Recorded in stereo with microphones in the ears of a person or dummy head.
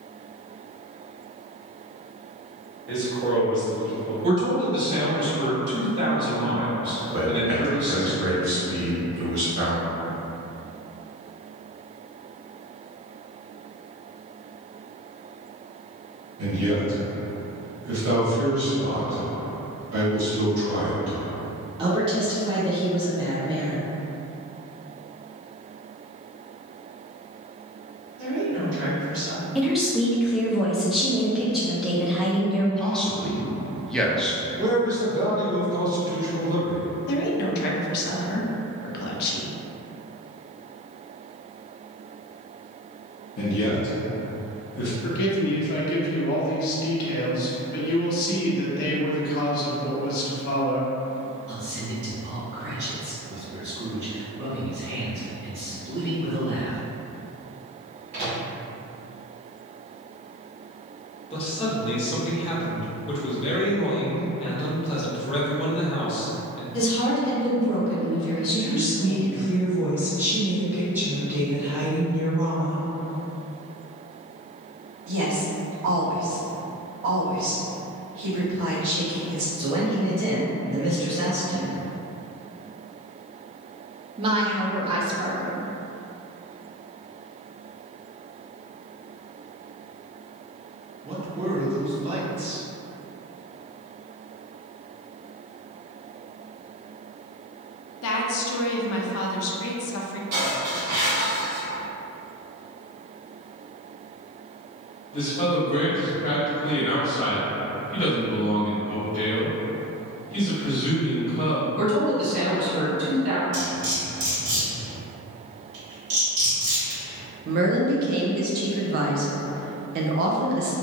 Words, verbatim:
His crow was delightful. We're told that the sound was for two thousand miles. But at such great speed, it was found. And yet, if thou fearest not, I will still try it. Albert testified that he was a bad man. There ain't no time for sun. In her sweet, clear voice, she made a picture of David hiding near possibly. Yes. Where is the value of constitutional liberty? There ain't no time for supper, replied she. And yet, if forgive me if I give you all these details, but you will see that they were the cause of what was to follow. I'll send it to Paul Cratchits, whispered Scrooge, rubbing his hands and splitting with a laugh. But suddenly something happened, which was very annoying and unpleasant for everyone in the house. His heart had been broken in a very strange. In her sweet, clear voice, she made a picture of David hiding near Rama. Yes, always, always, he replied, shaking his... So when he went in, the mistress asked him, My, how were I spoken? What were those lights? That story of my father's great suffering. This fellow Griggs is practically an outsider. He doesn't belong in Oakdale. He's a presuming club. We're told that the sound was heard two thousand. Merlin became his chief advisor, and often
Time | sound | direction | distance
2.9 | a man speaking | 60° right (ahead or behind) | 1.4 m
4.2 | a man speaking | 55° right (ahead or behind) | 1.6 m
7.1 | a man speaking | 75° right (ahead or behind) | 1.6 m
16.4 | a man speaking | 85° right | 1.5 m
21.8 | a woman speaking | 25° right (ahead or behind) | 1.0 m
28.2 | a woman speaking | 70° right (ahead or behind) | 1.3 m
29.6 | a woman speaking | centre (ahead or behind) | 0.6 m
32.8 | a man speaking | centre (ahead or behind) | 0.6 m
34.6 | a man speaking | 20° right (ahead or behind) | 0.7 m
37.1 | a woman speaking | 55° left (ahead or behind) | 0.6 m
43.4 | a man speaking | 60° left (ahead or behind) | 0.6 m
45.0 | a man speaking | 50° left (ahead or behind) | 0.8 m
51.5 | a man speaking | 70° right (ahead or behind) | 1.7 m
58.1 | a microwave | 65° right (ahead or behind) | 1.8 m
61.3 | a man speaking | 30° left (ahead or behind) | 0.8 m
66.7 | a woman speaking | 65° left (ahead or behind) | 1.1 m
68.5 | a woman speaking | 10° right (ahead or behind) | 1.0 m
75.1 | a woman speaking | 80° right | 1.3 m
79.6 | a man speaking | 30° right (ahead or behind) | 1.1 m
84.2 | a woman speaking | 30° right (ahead or behind) | 0.6 m
91.0 | a man speaking | 35° right (ahead or behind) | 0.9 m
98.0 | a woman speaking | 75° left (ahead or behind) | 0.5 m
100.3 | dishes clattering | 55° right (ahead or behind) | 1.3 m
105.1 | a man speaking | 40° left (ahead or behind) | 1.0 m
111.8 | a man speaking | 45° right (ahead or behind) | 1.7 m
113.5 | cutlery clinking | 60° right (ahead or behind) | 1.8 m
117.5 | a woman speaking | 50° right (ahead or behind) | 0.5 m